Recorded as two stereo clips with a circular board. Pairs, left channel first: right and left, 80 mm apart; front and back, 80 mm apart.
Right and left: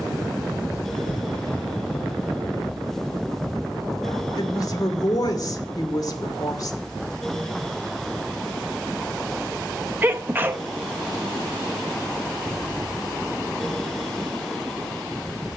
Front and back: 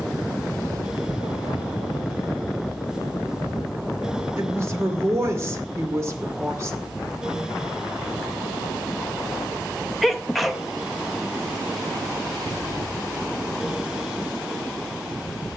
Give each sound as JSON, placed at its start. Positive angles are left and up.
{"t": 0.7, "sound": "footsteps", "azimuth_deg": -145, "distance_m": 2.0}
{"t": 4.4, "sound": "a woman speaking", "azimuth_deg": -125, "distance_m": 2.0}
{"t": 10.0, "sound": "a sneeze", "azimuth_deg": 90, "distance_m": 0.5}